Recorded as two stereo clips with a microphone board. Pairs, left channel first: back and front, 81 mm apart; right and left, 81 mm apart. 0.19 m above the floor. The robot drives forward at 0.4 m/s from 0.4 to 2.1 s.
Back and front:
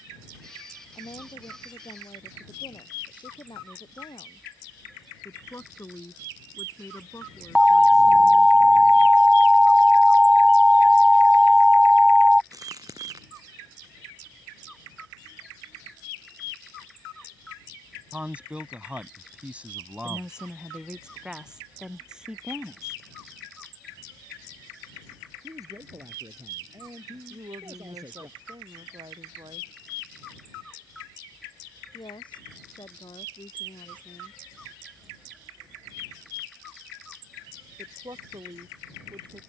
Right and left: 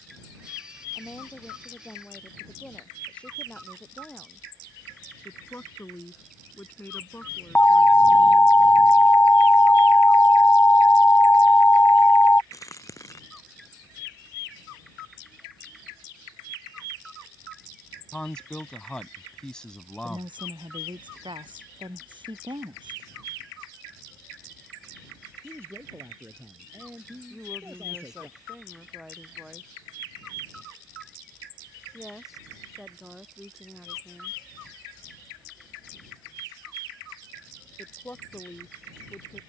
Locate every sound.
0.9 s a woman speaking: 165° right
5.2 s a woman speaking: 145° right
7.5 s an alarm: 75° right
12.5 s a crack: 40° right
18.1 s a man speaking: 30° right
20.0 s a woman speaking: 80° left
25.4 s a man speaking: 35° left
27.3 s a woman speaking: 10° left
31.9 s a woman speaking: 175° left
37.8 s a woman speaking: 25° right